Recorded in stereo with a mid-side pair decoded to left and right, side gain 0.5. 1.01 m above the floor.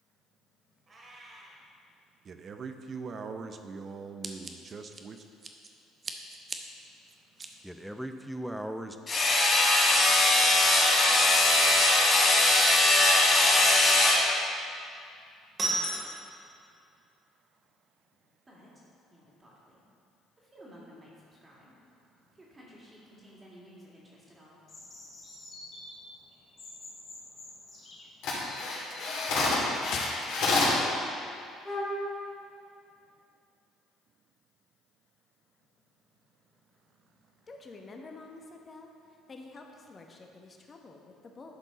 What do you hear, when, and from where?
0.9 s a cat meowing: 40° right, 1.6 m
2.2 s a man speaking: 45° right, 0.5 m
4.2 s scissors: 35° right, 0.7 m
7.6 s a man speaking: 5° right, 0.5 m
9.1 s hammering: 30° left, 3 m
15.6 s breaking glass: 50° right, 2 m
18.5 s a woman speaking: 25° right, 2.5 m
24.7 s a bird: 45° left, 3 m
28.2 s a drill: 70° left, 3 m
29.9 s tapping: 60° left, 0.7 m
31.6 s a flute: 5° left, 2.0 m
37.5 s a woman speaking: 30° left, 1.0 m